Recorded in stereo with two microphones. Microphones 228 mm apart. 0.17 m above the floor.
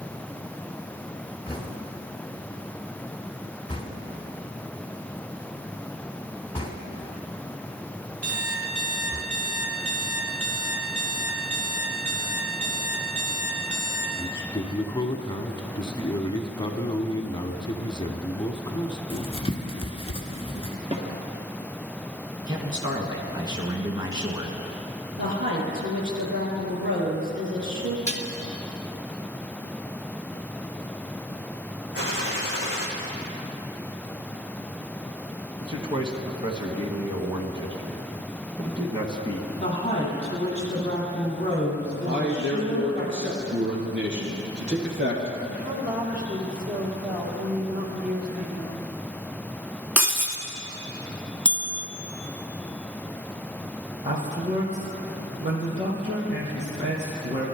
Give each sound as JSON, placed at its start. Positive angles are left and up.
{"t": 1.5, "sound": "knocking", "side_deg": 25, "distance_m": 1.3}
{"t": 8.2, "sound": "an alarm clock", "side_deg": 35, "distance_m": 2.5}
{"t": 14.2, "sound": "a man speaking", "side_deg": 20, "distance_m": 1.1}
{"t": 19.1, "sound": "writing", "side_deg": 25, "distance_m": 1.3}
{"t": 20.9, "sound": "a snare drum", "side_deg": -25, "distance_m": 1.8}
{"t": 22.5, "sound": "a man speaking", "side_deg": -20, "distance_m": 1.8}
{"t": 25.2, "sound": "a woman speaking", "side_deg": -65, "distance_m": 4.5}
{"t": 28.1, "sound": "dishes clattering", "side_deg": -45, "distance_m": 1.1}
{"t": 31.9, "sound": "a gunshot", "side_deg": -85, "distance_m": 3.5}
{"t": 35.6, "sound": "a man speaking", "side_deg": -20, "distance_m": 1.3}
{"t": 39.6, "sound": "a woman speaking", "side_deg": 25, "distance_m": 5.5}
{"t": 42.0, "sound": "a man speaking", "side_deg": -55, "distance_m": 3.5}
{"t": 45.5, "sound": "a woman speaking", "side_deg": -40, "distance_m": 3.5}
{"t": 50.0, "sound": "breaking glass", "side_deg": -10, "distance_m": 1.1}
{"t": 51.5, "sound": "a bell", "side_deg": -20, "distance_m": 0.8}
{"t": 54.0, "sound": "a man speaking", "side_deg": -30, "distance_m": 5.0}